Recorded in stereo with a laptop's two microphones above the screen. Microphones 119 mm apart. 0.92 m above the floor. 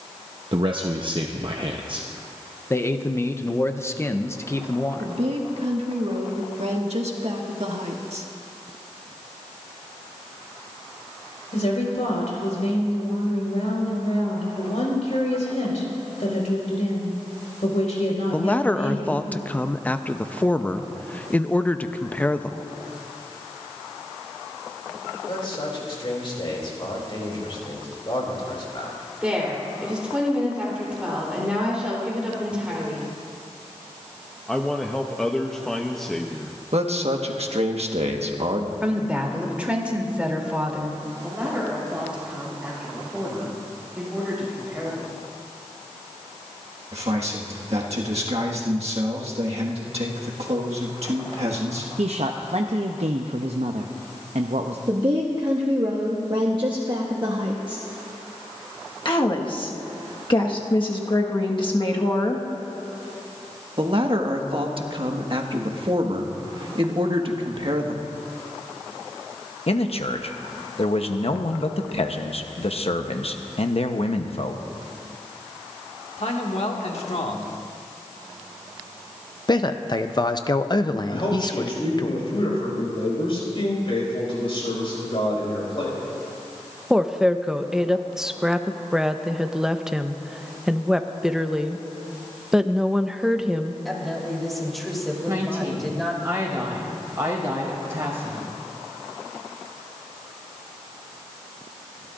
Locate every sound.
0.5 s a man speaking: 45° right (ahead or behind), 0.8 m
2.7 s a man speaking: 20° left (ahead or behind), 0.7 m
5.0 s a woman speaking: 65° right (ahead or behind), 1.6 m
11.5 s a woman speaking: 75° left (ahead or behind), 4.5 m
18.3 s a man speaking: 15° left (ahead or behind), 0.7 m
25.3 s a man speaking: 50° left (ahead or behind), 2.5 m
29.2 s a woman speaking: 10° right (ahead or behind), 3.5 m
34.5 s a man speaking: 5° left (ahead or behind), 0.6 m
36.7 s a man speaking: 65° right (ahead or behind), 1.2 m
38.8 s a woman speaking: 10° right (ahead or behind), 3 m
41.2 s a man speaking: 10° right (ahead or behind), 5.5 m
46.9 s a man speaking: 65° right (ahead or behind), 1.5 m
52.0 s a man speaking: 65° right (ahead or behind), 0.6 m
54.9 s a woman speaking: 40° right (ahead or behind), 1.0 m
59.0 s a woman speaking: 45° left (ahead or behind), 1.3 m
63.8 s a man speaking: 50° right (ahead or behind), 1.4 m
69.7 s a man speaking: 55° left (ahead or behind), 0.8 m
76.2 s a man speaking: 65° left (ahead or behind), 1.9 m
79.5 s a man speaking: 35° left (ahead or behind), 0.6 m
81.1 s a man speaking: 50° left (ahead or behind), 4.5 m
86.9 s a woman speaking: 5° right (ahead or behind), 0.7 m
93.8 s a woman speaking: centre (ahead or behind), 3.5 m
95.3 s a woman speaking: 20° right (ahead or behind), 5.5 m